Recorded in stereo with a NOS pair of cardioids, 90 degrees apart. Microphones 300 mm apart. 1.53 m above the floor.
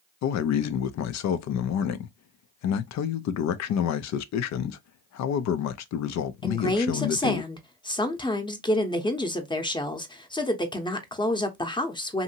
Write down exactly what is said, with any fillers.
So I reason with myself in the morning, and I tell you the direction of my suspicions, however much the result And may have grains shown of that they sand sometimes get in the hinges of their shells so that they cannot close up the house when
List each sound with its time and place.
0.2 s a man speaking: 70° left, 0.5 m
6.4 s a woman speaking: 15° left, 0.8 m